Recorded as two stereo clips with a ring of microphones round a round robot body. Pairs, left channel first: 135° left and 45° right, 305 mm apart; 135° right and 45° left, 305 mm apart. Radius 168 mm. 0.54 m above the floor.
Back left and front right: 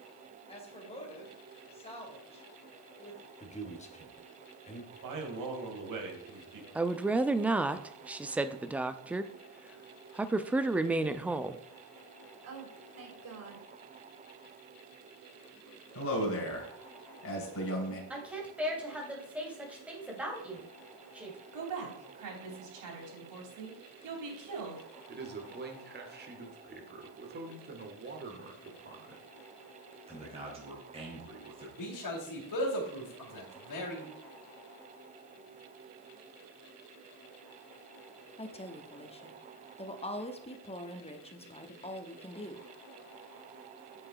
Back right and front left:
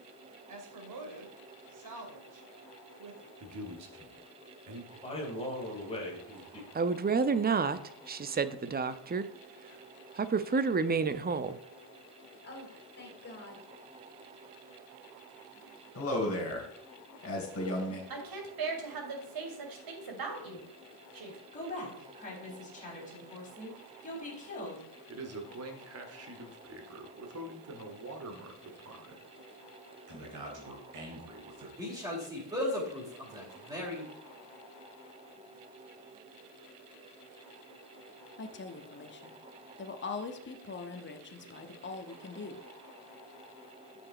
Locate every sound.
0.5 s a woman speaking: 65° left, 2.5 m
3.4 s a man speaking: 70° left, 1.8 m
4.9 s a man speaking: 65° right, 3 m
6.8 s a woman speaking: 35° left, 0.6 m
12.4 s a woman speaking: 80° right, 3 m
15.9 s a man speaking: straight behind, 3 m
18.1 s a woman speaking: 40° left, 2.5 m
21.5 s a woman speaking: 70° right, 4 m
25.1 s a man speaking: 10° left, 1.7 m
30.1 s a man speaking: 25° left, 4 m
31.8 s a man speaking: 120° left, 2.5 m
38.4 s a woman speaking: 165° right, 1.0 m